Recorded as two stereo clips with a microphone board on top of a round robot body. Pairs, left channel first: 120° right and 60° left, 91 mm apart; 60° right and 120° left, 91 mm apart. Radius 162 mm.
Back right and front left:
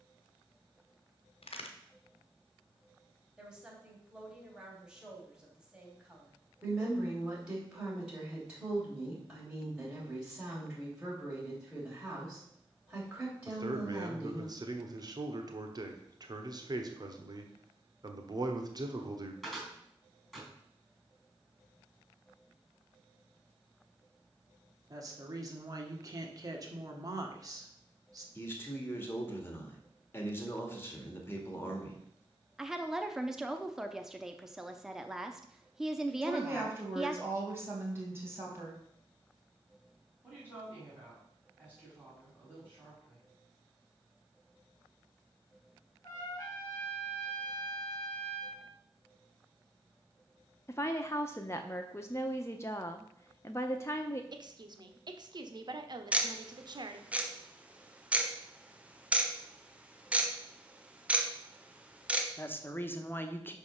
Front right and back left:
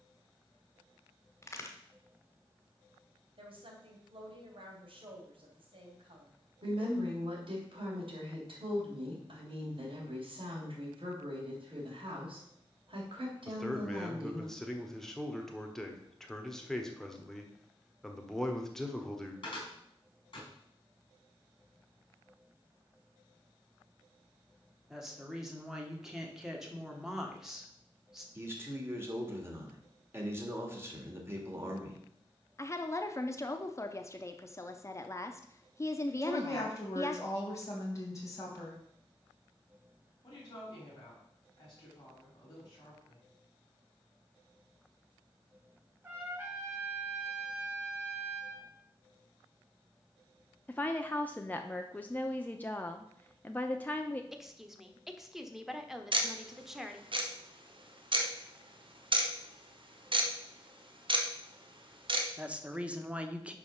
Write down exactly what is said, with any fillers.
There was something floating around her shoulders of the same color. Remembering what Dick Parmiter had told me, I mean that every sound reverberated through the house, I crept down the landing. The third man, who had been sitting with his shoulder toward Dick, turned his face presently, and the boy with difficulty That's the reason why you can't catch more mice. He's two years older than I, and he's an officer in the Papal Army. I had a letter from Mister Oglethorpe yesterday, Priscilla said at last. He is in Vienna now. Afterwards, asked... all were summoned into supper. What are you talking about? Asked your father, a little sharply. To find a house in that murk was no easy job, and by the time we... Excuse me, excuse me, but I owe this money to the charity. That's the reason why you can't...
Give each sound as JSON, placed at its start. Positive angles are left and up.
{"t": 1.4, "sound": "a crack", "azimuth_deg": -125, "distance_m": 1.2}
{"t": 3.4, "sound": "a woman speaking", "azimuth_deg": 140, "distance_m": 3.0}
{"t": 6.6, "sound": "a woman speaking", "azimuth_deg": 140, "distance_m": 3.0}
{"t": 13.5, "sound": "a man speaking", "azimuth_deg": 25, "distance_m": 1.5}
{"t": 19.4, "sound": "a cupboard door", "azimuth_deg": -25, "distance_m": 5.0}
{"t": 24.9, "sound": "a woman speaking", "azimuth_deg": 35, "distance_m": 1.8}
{"t": 28.4, "sound": "a man speaking", "azimuth_deg": 180, "distance_m": 2.5}
{"t": 32.6, "sound": "a woman speaking", "azimuth_deg": -25, "distance_m": 0.9}
{"t": 36.2, "sound": "a woman speaking", "azimuth_deg": -5, "distance_m": 3.0}
{"t": 40.2, "sound": "a woman speaking", "azimuth_deg": -10, "distance_m": 6.0}
{"t": 46.0, "sound": "a trumpet", "azimuth_deg": -175, "distance_m": 3.5}
{"t": 50.7, "sound": "a woman speaking", "azimuth_deg": -110, "distance_m": 0.9}
{"t": 54.3, "sound": "a woman speaking", "azimuth_deg": 35, "distance_m": 1.3}
{"t": 56.1, "sound": "ticking", "azimuth_deg": 135, "distance_m": 1.4}
{"t": 62.4, "sound": "a woman speaking", "azimuth_deg": -170, "distance_m": 1.3}